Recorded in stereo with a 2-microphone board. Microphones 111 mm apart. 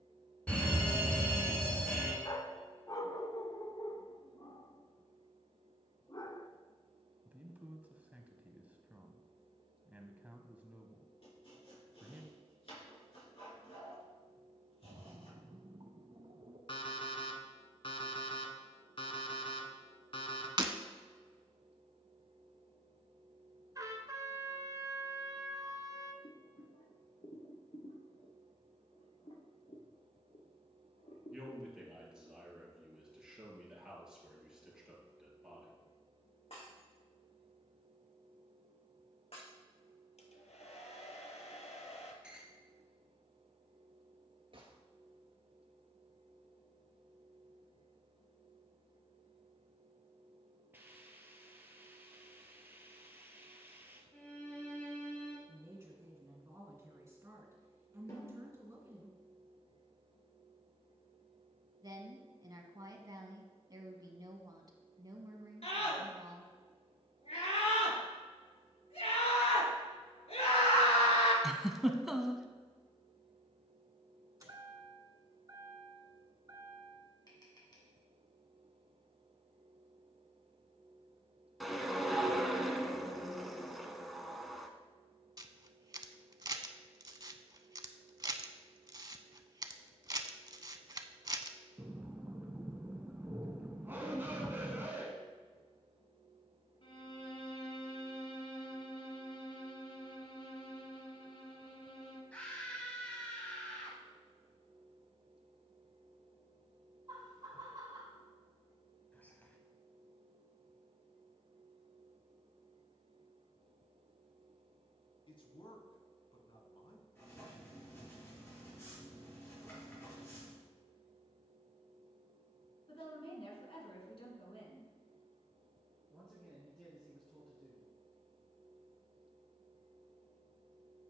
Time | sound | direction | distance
0.5 | a fire alarm | 10° left (ahead or behind) | 3.5 m
2.2 | a dog barking | 35° left (ahead or behind) | 0.6 m
7.2 | a man speaking | 15° right (ahead or behind) | 1.1 m
11.2 | chopping | 60° left (ahead or behind) | 3.5 m
14.8 | a splash | 55° right (ahead or behind) | 1.0 m
16.7 | an alarm clock | 55° left (ahead or behind) | 1.1 m
20.6 | breaking glass | 45° right (ahead or behind) | 0.7 m
23.8 | a trumpet | 30° right (ahead or behind) | 1.0 m
26.2 | boiling | 65° left (ahead or behind) | 2 m
31.3 | a man speaking | 5° right (ahead or behind) | 3 m
36.5 | breaking glass | 60° left (ahead or behind) | 3.5 m
40.2 | a hair dryer | 80° left | 1.4 m
42.2 | a clink | 10° right (ahead or behind) | 2.5 m
44.5 | a gunshot | 55° right (ahead or behind) | 1.3 m
50.7 | a hiss | 20° right (ahead or behind) | 1.0 m
54.1 | a violin | 10° left (ahead or behind) | 1.6 m
55.5 | a woman speaking | 25° right (ahead or behind) | 2.5 m
58.1 | a snare drum | 30° left (ahead or behind) | 3 m
61.8 | a woman speaking | 35° right (ahead or behind) | 1.3 m
65.6 | a scream | 65° left (ahead or behind) | 3.5 m
71.4 | a giggle | 5° right (ahead or behind) | 0.6 m
74.4 | a chime | 30° right (ahead or behind) | 1.7 m
77.3 | tapping | 40° left (ahead or behind) | 1.7 m
81.6 | a whoosh | centre (ahead or behind) | 0.8 m
85.4 | a camera shutter | 35° right (ahead or behind) | 0.6 m
91.8 | breathing | 15° right (ahead or behind) | 1.0 m
93.8 | a shout | 20° right (ahead or behind) | 1.7 m
96.8 | a violin | 50° left (ahead or behind) | 1.2 m
102.3 | a scream | 10° left (ahead or behind) | 1.2 m
107.1 | laughter | 35° right (ahead or behind) | 1.8 m
109.1 | whispering | 15° left (ahead or behind) | 1.0 m
115.3 | a man speaking | 50° left (ahead or behind) | 1.8 m
117.2 | writing | 25° left (ahead or behind) | 3.5 m
122.9 | a woman speaking | 55° left (ahead or behind) | 2.5 m
126.1 | a man speaking | 5° left (ahead or behind) | 2 m